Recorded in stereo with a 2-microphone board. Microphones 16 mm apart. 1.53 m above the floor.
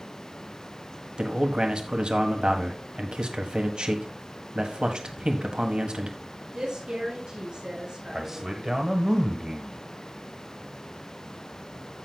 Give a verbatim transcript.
Then old Grannis put his arm about her and kissed her faded cheek, that flushed pink upon the instant. This guarantee says I slid down a moonbeam.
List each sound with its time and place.
1.2 s a man speaking: 65° right (ahead or behind), 1.3 m
6.5 s a woman speaking: 65° right (ahead or behind), 5 m
8.1 s a man speaking: 30° right (ahead or behind), 1.3 m